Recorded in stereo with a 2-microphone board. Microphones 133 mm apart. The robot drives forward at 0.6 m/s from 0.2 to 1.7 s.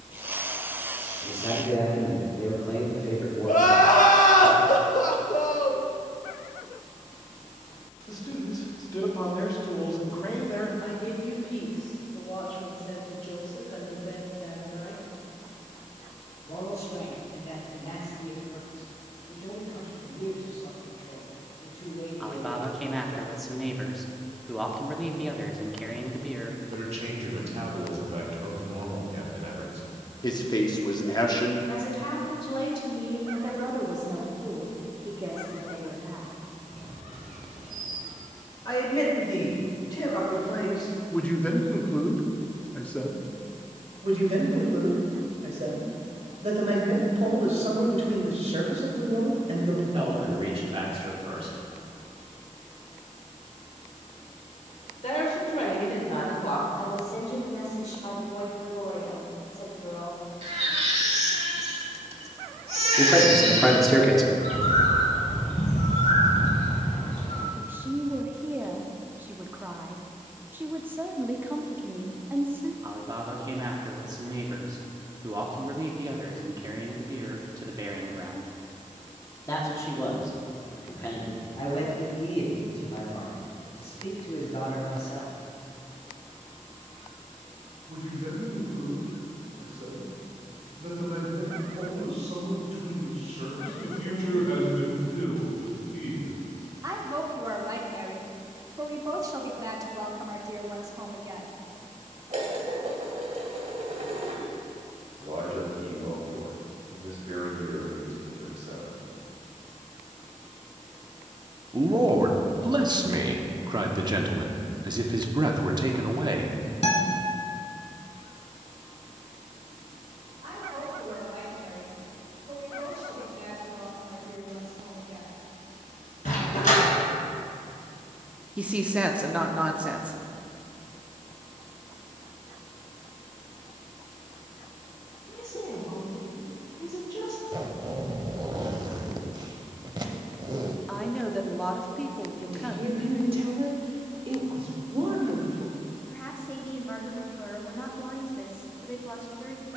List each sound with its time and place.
1.2 s a man speaking: 20° left (ahead or behind), 1.4 m
3.5 s crying: 80° left, 0.8 m
8.1 s a man speaking: 25° left (ahead or behind), 1.3 m
10.8 s a woman speaking: 40° left (ahead or behind), 1.3 m
16.4 s a man speaking: 65° left (ahead or behind), 3 m
22.2 s a man speaking: centre (ahead or behind), 0.7 m
26.7 s a man speaking: 55° right (ahead or behind), 1.3 m
30.2 s a man speaking: 30° left (ahead or behind), 0.7 m
31.7 s a woman speaking: 45° left (ahead or behind), 2.5 m
33.3 s a woman speaking: 25° right (ahead or behind), 0.9 m
36.7 s a squeak: 70° right (ahead or behind), 1.3 m
38.6 s a man speaking: 30° left (ahead or behind), 2 m
41.1 s a man speaking: 10° left (ahead or behind), 0.7 m
44.0 s a man speaking: 60° right (ahead or behind), 2 m
49.9 s a man speaking: 45° right (ahead or behind), 1.8 m
55.0 s a woman speaking: 60° left (ahead or behind), 1.7 m
56.8 s a woman speaking: 65° left (ahead or behind), 3 m
60.4 s a baby crying: 55° right (ahead or behind), 1.1 m
63.0 s a man speaking: centre (ahead or behind), 1.1 m
64.3 s a bird: 65° left (ahead or behind), 1.8 m
67.6 s a woman speaking: 15° right (ahead or behind), 0.6 m
72.8 s a man speaking: 30° right (ahead or behind), 0.6 m
79.5 s a man speaking: 25° left (ahead or behind), 1.3 m
81.6 s a man speaking: 55° left (ahead or behind), 2.5 m
87.9 s a man speaking: 70° right (ahead or behind), 2.5 m
93.8 s a man speaking: 75° left (ahead or behind), 2.5 m
96.8 s a woman speaking: 30° right (ahead or behind), 0.9 m
102.3 s dishes clattering: 65° right (ahead or behind), 1.7 m
105.2 s a man speaking: 65° right (ahead or behind), 2 m
111.7 s a man speaking: 35° right (ahead or behind), 0.7 m
116.8 s a guitar: 50° left (ahead or behind), 1.2 m
120.4 s a woman speaking: 65° right (ahead or behind), 2.5 m
126.2 s a dog barking: 85° left, 1.8 m
128.6 s a woman speaking: 10° right (ahead or behind), 0.6 m
135.3 s a woman speaking: 30° left (ahead or behind), 1.5 m
137.5 s a zipper: 35° right (ahead or behind), 0.6 m
140.9 s a woman speaking: centre (ahead or behind), 0.7 m
142.4 s a woman speaking: 45° right (ahead or behind), 1.3 m
146.1 s a woman speaking: 15° left (ahead or behind), 0.9 m